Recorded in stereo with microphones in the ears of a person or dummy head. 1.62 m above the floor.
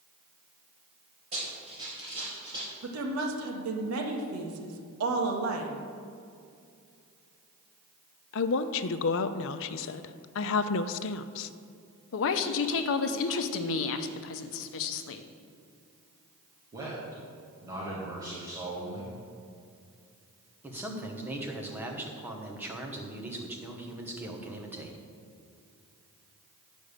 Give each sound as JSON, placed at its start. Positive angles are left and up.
{"t": 1.3, "sound": "running footsteps", "side_deg": -25, "distance_m": 2.0}
{"t": 2.8, "sound": "a woman speaking", "side_deg": -80, "distance_m": 1.4}
{"t": 8.3, "sound": "a woman speaking", "side_deg": 70, "distance_m": 0.6}
{"t": 12.1, "sound": "a woman speaking", "side_deg": 70, "distance_m": 0.7}
{"t": 16.7, "sound": "a man speaking", "side_deg": -15, "distance_m": 1.3}
{"t": 20.6, "sound": "a man speaking", "side_deg": -10, "distance_m": 1.2}